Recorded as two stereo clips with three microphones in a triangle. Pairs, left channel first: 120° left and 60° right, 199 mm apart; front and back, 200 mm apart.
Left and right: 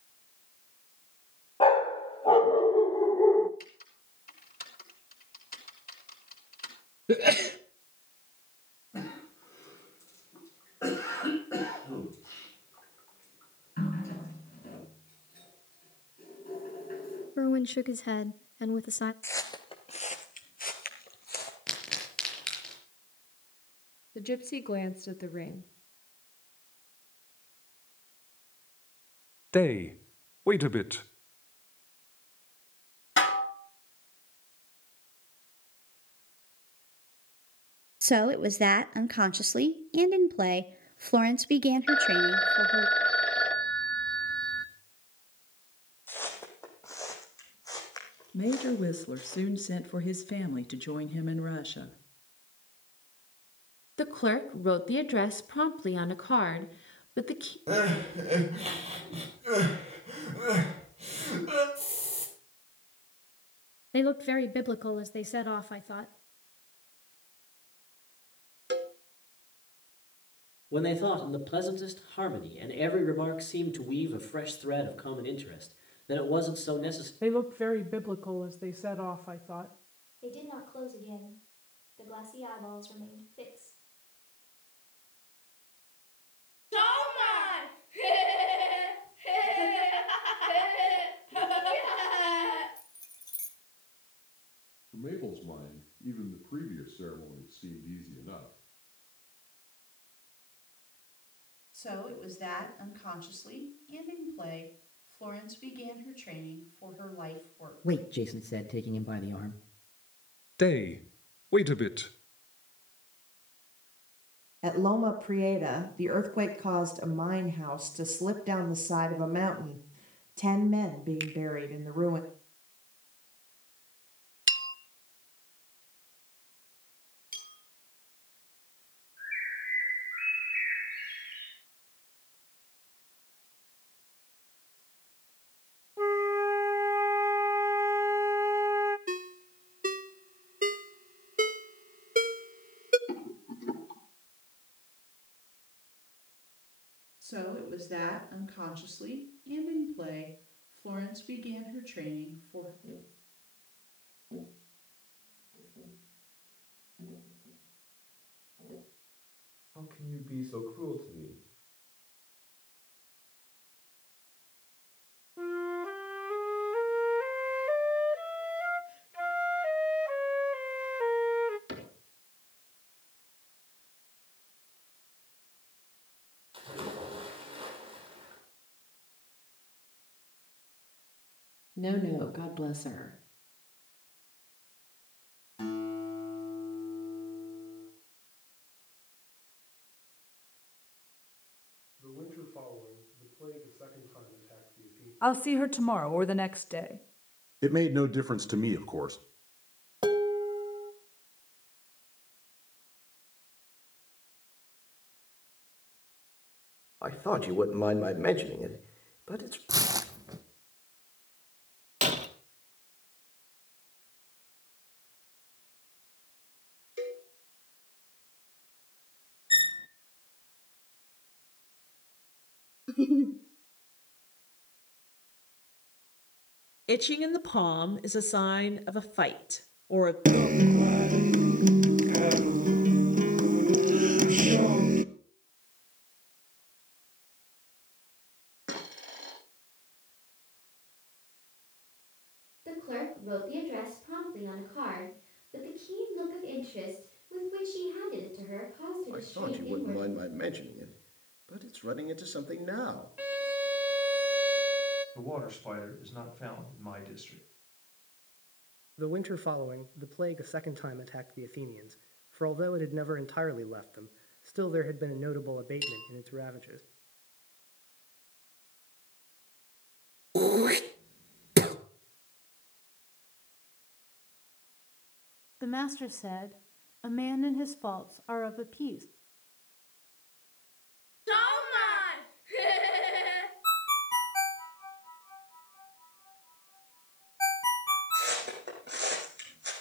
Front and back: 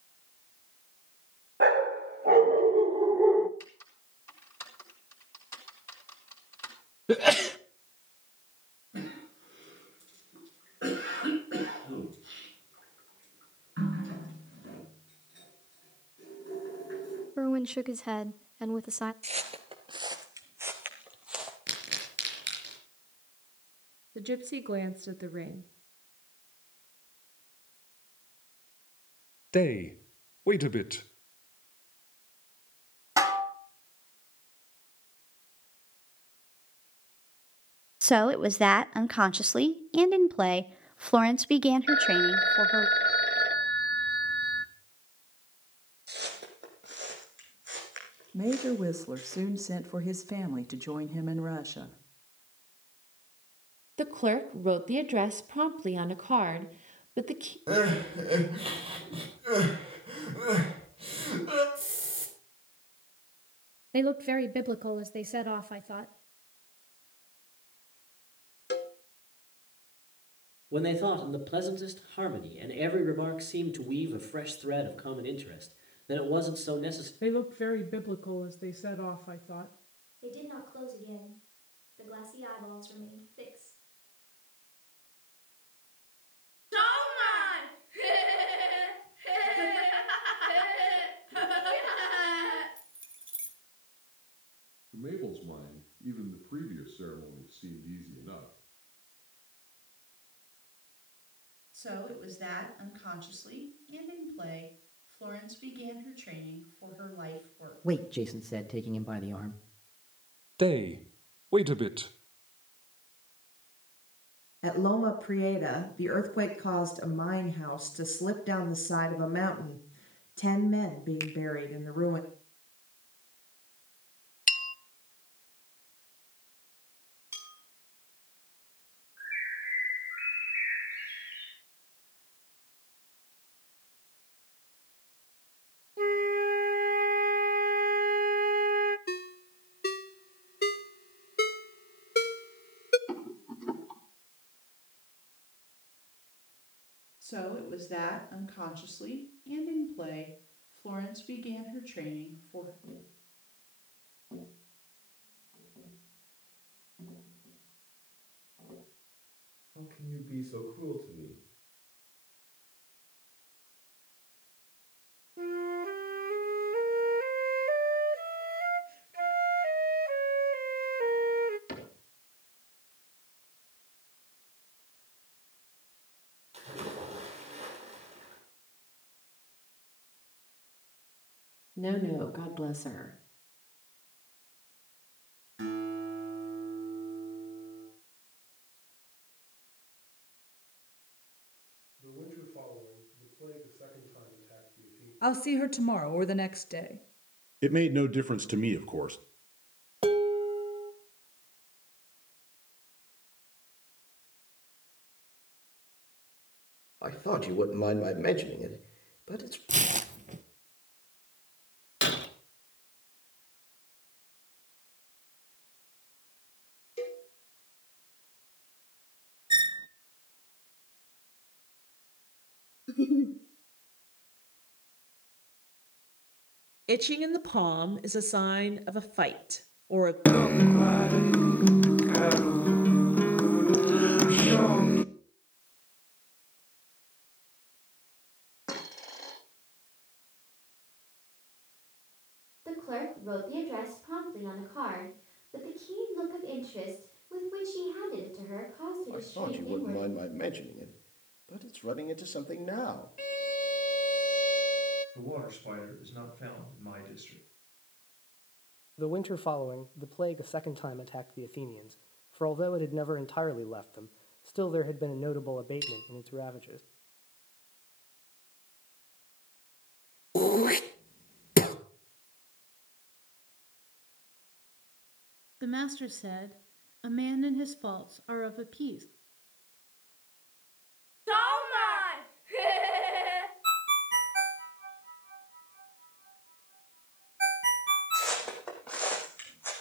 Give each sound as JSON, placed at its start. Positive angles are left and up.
{"t": 1.6, "sound": "a dog barking", "azimuth_deg": 180, "distance_m": 3.0}
{"t": 3.6, "sound": "typing on a keyboard", "azimuth_deg": 75, "distance_m": 4.0}
{"t": 7.1, "sound": "a sneeze", "azimuth_deg": -90, "distance_m": 1.1}
{"t": 8.9, "sound": "a cough", "azimuth_deg": -165, "distance_m": 9.5}
{"t": 13.8, "sound": "a running tap", "azimuth_deg": 165, "distance_m": 8.0}
{"t": 17.4, "sound": "a woman speaking", "azimuth_deg": 95, "distance_m": 0.5}
{"t": 19.2, "sound": "footsteps", "azimuth_deg": -175, "distance_m": 1.7}
{"t": 21.7, "sound": "a pop", "azimuth_deg": -155, "distance_m": 6.0}
{"t": 24.1, "sound": "a woman speaking", "azimuth_deg": 155, "distance_m": 1.2}
{"t": 29.5, "sound": "a man speaking", "azimuth_deg": 40, "distance_m": 0.9}
{"t": 33.2, "sound": "dishes clattering", "azimuth_deg": 105, "distance_m": 2.0}
{"t": 38.0, "sound": "a woman speaking", "azimuth_deg": -95, "distance_m": 0.6}
{"t": 41.9, "sound": "a phone ringing", "azimuth_deg": -155, "distance_m": 1.3}
{"t": 46.1, "sound": "footsteps", "azimuth_deg": -160, "distance_m": 3.0}
{"t": 48.3, "sound": "a woman speaking", "azimuth_deg": 105, "distance_m": 1.6}
{"t": 54.0, "sound": "a woman speaking", "azimuth_deg": 130, "distance_m": 1.3}
{"t": 57.7, "sound": "crying", "azimuth_deg": -120, "distance_m": 5.0}
{"t": 61.8, "sound": "a hiss", "azimuth_deg": 180, "distance_m": 3.5}
{"t": 63.9, "sound": "a woman speaking", "azimuth_deg": 140, "distance_m": 0.7}
{"t": 68.7, "sound": "a cowbell", "azimuth_deg": -30, "distance_m": 1.1}
{"t": 70.7, "sound": "a man speaking", "azimuth_deg": 150, "distance_m": 3.5}
{"t": 77.2, "sound": "a woman speaking", "azimuth_deg": 25, "distance_m": 1.2}
{"t": 80.2, "sound": "a woman speaking", "azimuth_deg": 180, "distance_m": 6.0}
{"t": 86.7, "sound": "laughter", "azimuth_deg": 175, "distance_m": 3.0}
{"t": 92.8, "sound": "keys jangling", "azimuth_deg": -170, "distance_m": 2.0}
{"t": 94.9, "sound": "a man speaking", "azimuth_deg": 160, "distance_m": 2.5}
{"t": 101.7, "sound": "a woman speaking", "azimuth_deg": 165, "distance_m": 7.0}
{"t": 107.8, "sound": "a man speaking", "azimuth_deg": 90, "distance_m": 1.3}
{"t": 110.6, "sound": "a man speaking", "azimuth_deg": 120, "distance_m": 1.0}
{"t": 114.6, "sound": "a woman speaking", "azimuth_deg": -10, "distance_m": 1.7}
{"t": 121.2, "sound": "a finger snap", "azimuth_deg": -75, "distance_m": 1.8}
{"t": 124.5, "sound": "a bell", "azimuth_deg": -50, "distance_m": 0.7}
{"t": 127.3, "sound": "a bell", "azimuth_deg": -105, "distance_m": 5.5}
{"t": 129.2, "sound": "a bird", "azimuth_deg": -100, "distance_m": 8.0}
{"t": 136.0, "sound": "a flute", "azimuth_deg": -135, "distance_m": 0.6}
{"t": 139.1, "sound": "a ringtone", "azimuth_deg": -20, "distance_m": 0.7}
{"t": 143.1, "sound": "a rattle", "azimuth_deg": 85, "distance_m": 3.0}
{"t": 147.2, "sound": "a woman speaking", "azimuth_deg": -45, "distance_m": 3.5}
{"t": 152.8, "sound": "tapping", "azimuth_deg": -105, "distance_m": 10.0}
{"t": 159.8, "sound": "a man speaking", "azimuth_deg": -145, "distance_m": 5.5}
{"t": 165.4, "sound": "a flute", "azimuth_deg": -145, "distance_m": 0.5}
{"t": 171.7, "sound": "a cupboard door", "azimuth_deg": -45, "distance_m": 3.5}
{"t": 176.5, "sound": "a splash", "azimuth_deg": -125, "distance_m": 5.0}
{"t": 181.8, "sound": "a woman speaking", "azimuth_deg": 75, "distance_m": 3.0}
{"t": 185.6, "sound": "a guitar", "azimuth_deg": 180, "distance_m": 6.5}
{"t": 192.0, "sound": "a man speaking", "azimuth_deg": -145, "distance_m": 8.5}
{"t": 195.2, "sound": "a woman speaking", "azimuth_deg": 40, "distance_m": 1.4}
{"t": 197.6, "sound": "a man speaking", "azimuth_deg": -130, "distance_m": 1.2}
{"t": 200.0, "sound": "dishes clattering", "azimuth_deg": -120, "distance_m": 1.1}
{"t": 207.0, "sound": "a man speaking", "azimuth_deg": 40, "distance_m": 2.5}
{"t": 209.7, "sound": "tearing paper", "azimuth_deg": -130, "distance_m": 0.9}
{"t": 212.0, "sound": "breaking glass", "azimuth_deg": -10, "distance_m": 2.0}
{"t": 217.0, "sound": "a cowbell", "azimuth_deg": -60, "distance_m": 6.5}
{"t": 219.5, "sound": "a squeak", "azimuth_deg": 140, "distance_m": 0.6}
{"t": 222.9, "sound": "a giggle", "azimuth_deg": 25, "distance_m": 1.3}
{"t": 226.9, "sound": "a woman speaking", "azimuth_deg": 145, "distance_m": 1.0}
{"t": 230.2, "sound": "a guitar", "azimuth_deg": -80, "distance_m": 0.6}
{"t": 238.7, "sound": "a dropped coin", "azimuth_deg": -75, "distance_m": 8.5}
{"t": 242.7, "sound": "a woman speaking", "azimuth_deg": -105, "distance_m": 7.5}
{"t": 249.1, "sound": "a man speaking", "azimuth_deg": -50, "distance_m": 2.0}
{"t": 253.2, "sound": "a violin", "azimuth_deg": 20, "distance_m": 1.3}
{"t": 255.2, "sound": "a man speaking", "azimuth_deg": -155, "distance_m": 8.5}
{"t": 259.0, "sound": "a man speaking", "azimuth_deg": -65, "distance_m": 0.8}
{"t": 265.8, "sound": "a bell", "azimuth_deg": 170, "distance_m": 3.5}
{"t": 270.4, "sound": "throat clearing", "azimuth_deg": -35, "distance_m": 0.9}
{"t": 275.6, "sound": "a woman speaking", "azimuth_deg": -160, "distance_m": 1.2}
{"t": 281.3, "sound": "laughter", "azimuth_deg": 100, "distance_m": 1.3}
{"t": 283.6, "sound": "a ringtone", "azimuth_deg": -170, "distance_m": 1.0}
{"t": 288.1, "sound": "footsteps", "azimuth_deg": -90, "distance_m": 6.0}